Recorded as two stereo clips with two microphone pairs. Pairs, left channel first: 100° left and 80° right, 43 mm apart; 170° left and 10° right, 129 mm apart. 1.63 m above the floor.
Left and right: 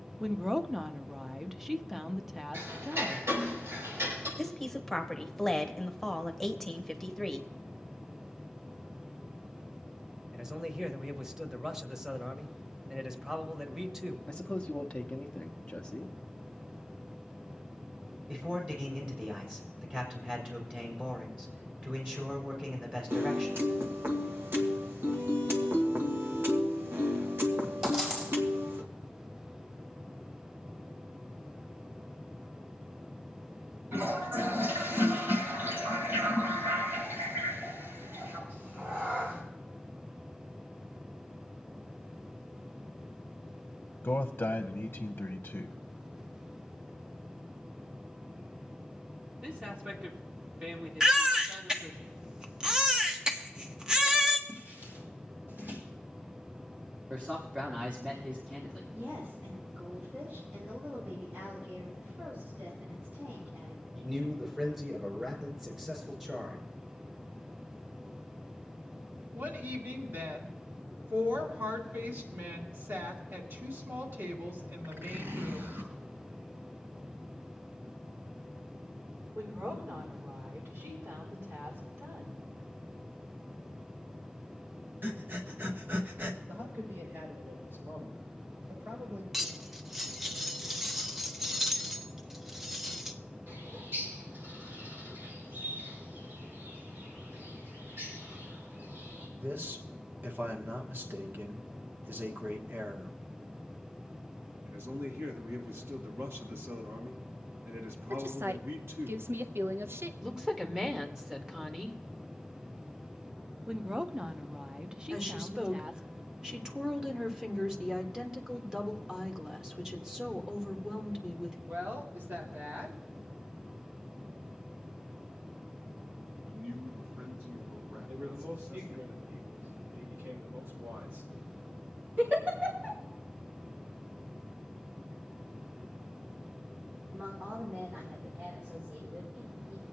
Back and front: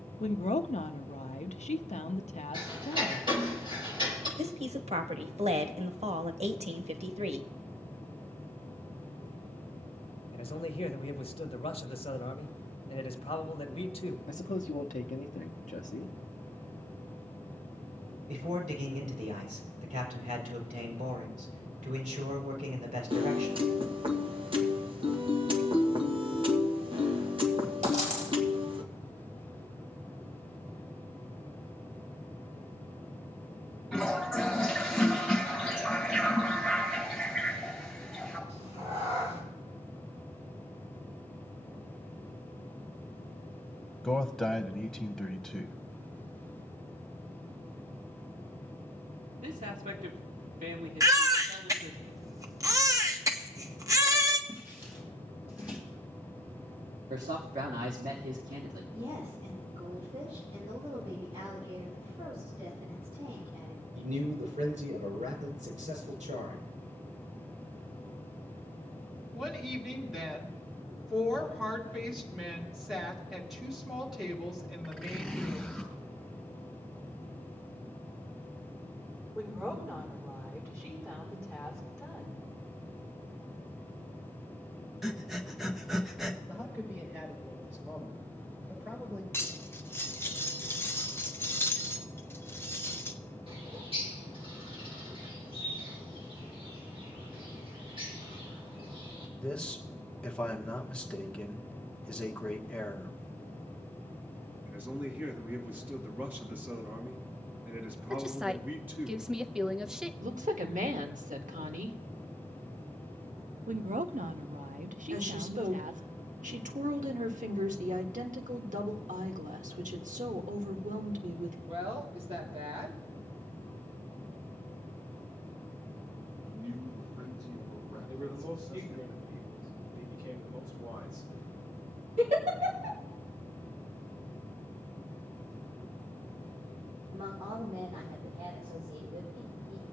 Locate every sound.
0.2 s a woman speaking: 165° right, 0.6 m
2.5 s ticking: 60° right, 6 m
4.4 s a woman speaking: 20° left, 1.1 m
10.3 s a man speaking: 155° right, 1.1 m
14.3 s a man speaking: 165° left, 0.6 m
18.3 s a man speaking: 15° right, 4.5 m
23.1 s a piano: 60° right, 1.4 m
27.8 s a dropped coin: 10° right, 5 m
33.9 s a toilet flushing: 100° right, 6.5 m
38.5 s a cat meowing: 50° right, 5 m
44.0 s a man speaking: 80° left, 0.7 m
49.4 s a man speaking: 20° right, 2.5 m
51.0 s a baby crying: 25° right, 0.9 m
54.5 s footsteps: 80° right, 3.5 m; by 55.8 s 90° right, 4 m
57.1 s a man speaking: 15° right, 1.8 m
58.9 s a woman speaking: 50° right, 5.5 m
64.0 s a man speaking: straight ahead, 5 m
69.3 s a woman speaking: 100° right, 2 m
74.8 s a zipper: 100° right, 6.5 m
79.3 s a woman speaking: 80° right, 7.5 m
85.0 s breathing: 100° right, 1.0 m
86.5 s a man speaking: 90° right, 5.5 m
89.3 s cutlery clinking: 160° right, 0.7 m
93.5 s a bird: 55° right, 5.5 m
99.4 s a man speaking: 110° right, 1.4 m
104.7 s a man speaking: 85° right, 1.9 m
108.1 s a woman speaking: 95° right, 0.6 m
110.2 s a woman speaking: straight ahead, 1.4 m
113.7 s a woman speaking: 5° right, 0.6 m
115.1 s a woman speaking: straight ahead, 1.3 m
121.7 s a woman speaking: 55° right, 2 m
126.4 s a man speaking: 75° right, 1.7 m
128.1 s a man speaking: 70° right, 6 m
132.2 s a giggle: 35° right, 2.5 m
137.1 s a woman speaking: 55° right, 3 m